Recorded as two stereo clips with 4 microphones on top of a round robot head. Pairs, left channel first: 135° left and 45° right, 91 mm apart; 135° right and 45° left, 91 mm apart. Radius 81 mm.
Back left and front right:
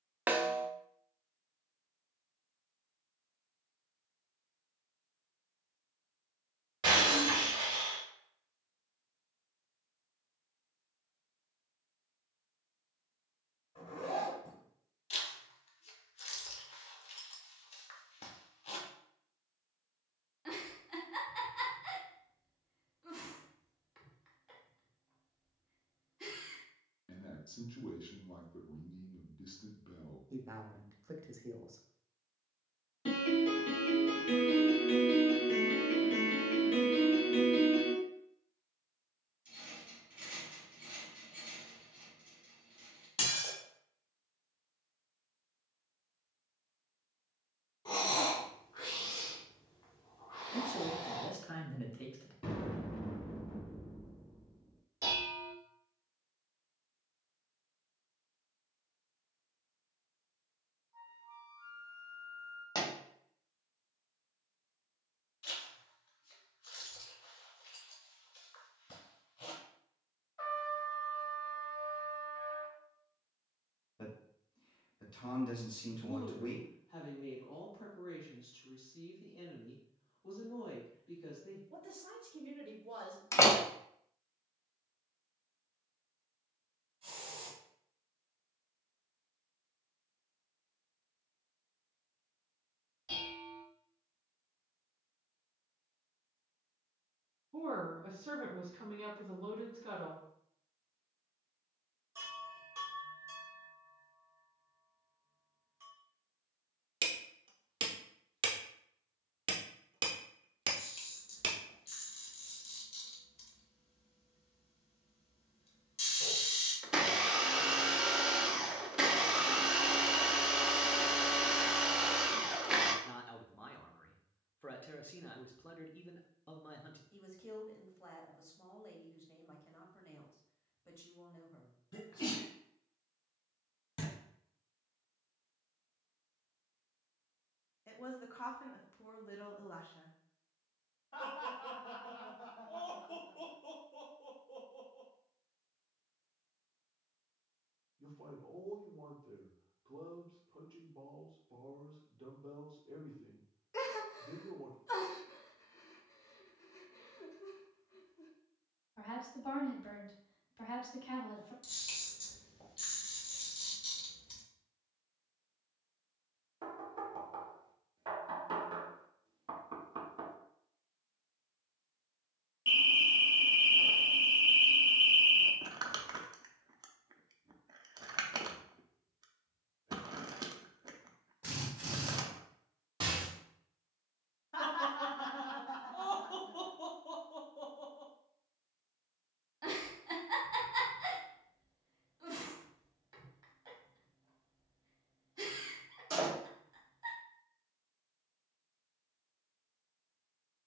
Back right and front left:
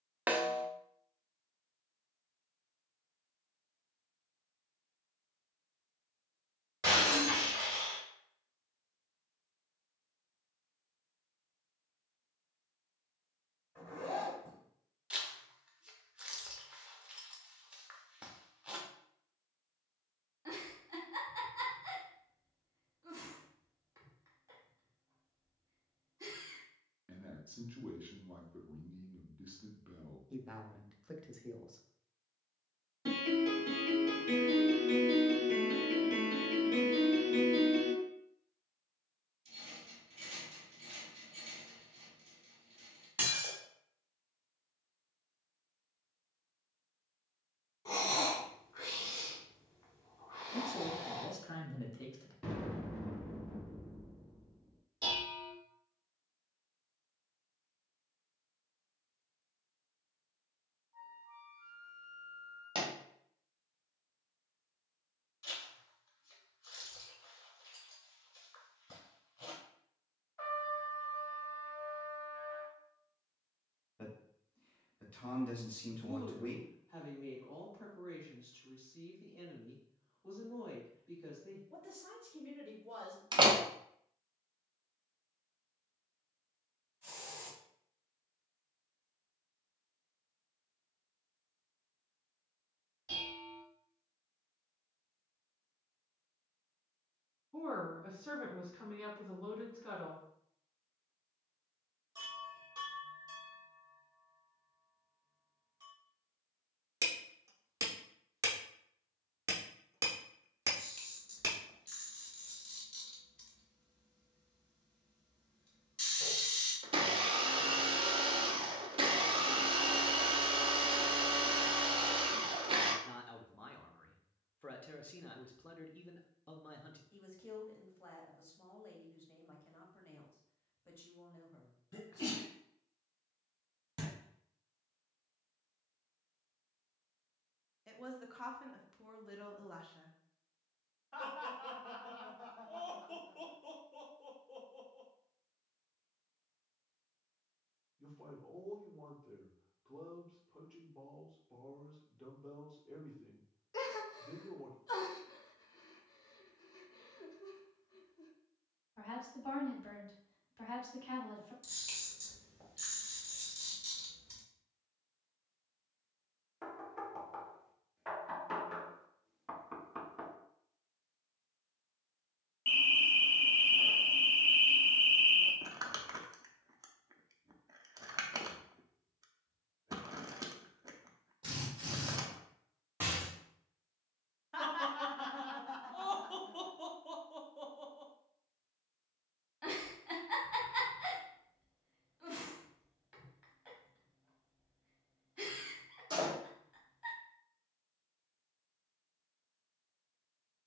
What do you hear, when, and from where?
0.3 s a snare drum: straight ahead, 0.6 m
6.8 s breaking glass: 5° right, 2 m
13.8 s a zipper: 155° left, 1.9 m
15.1 s a zipper: 125° left, 0.7 m
20.4 s a giggle: 35° left, 1.5 m
27.1 s a man speaking: 115° left, 1.1 m
30.3 s a man speaking: 25° right, 0.8 m
33.0 s a piano: 100° left, 1.3 m
39.5 s a rattle: 30° left, 1.2 m
43.2 s dishes clattering: 115° left, 0.9 m
47.9 s breathing: 175° left, 1.7 m
50.5 s a man speaking: 165° right, 1.3 m
52.4 s an explosion: 145° left, 2.5 m
55.0 s dishes clattering: 10° left, 1.7 m
60.9 s a flute: straight ahead, 1.1 m
62.8 s a pop: 85° left, 1.1 m
65.4 s a zipper: 170° left, 1.8 m
70.4 s a trumpet: 170° left, 1.5 m
74.0 s a man speaking: 160° left, 1.8 m
75.9 s a woman speaking: 160° left, 1.8 m
81.7 s a woman speaking: 25° right, 2 m
83.3 s a door slam: 75° left, 0.7 m
87.0 s a hiss: 20° right, 1.8 m
93.1 s dishes clattering: straight ahead, 2 m
97.5 s a woman speaking: 35° right, 1.4 m
102.2 s a chime: 10° left, 2.0 m
107.0 s hammering: 10° right, 0.7 m
110.7 s a camera shutter: 145° left, 1.1 m
116.8 s a blender: 35° left, 0.6 m
123.0 s a man speaking: straight behind, 0.7 m
127.1 s a woman speaking: straight behind, 1.2 m
131.9 s a sneeze: 175° left, 2 m
134.0 s a thud: 95° left, 1.4 m
137.9 s a woman speaking: 120° left, 0.9 m
141.1 s laughter: 135° left, 2 m
148.0 s a man speaking: 30° right, 2.5 m
153.7 s a gasp: 175° right, 0.7 m
159.0 s a woman speaking: 165° left, 1.9 m
161.6 s a camera shutter: 115° left, 1.6 m
166.6 s knocking: 35° right, 0.6 m
172.7 s an alarm: 160° left, 0.8 m
175.6 s crumpling: 5° right, 0.5 m
181.4 s a drill: 20° left, 1.7 m
183.0 s a rattle: 20° right, 1.3 m
184.5 s laughter: 130° left, 1.1 m
189.6 s a giggle: 25° right, 1.6 m
196.1 s a door slam: 10° left, 2.0 m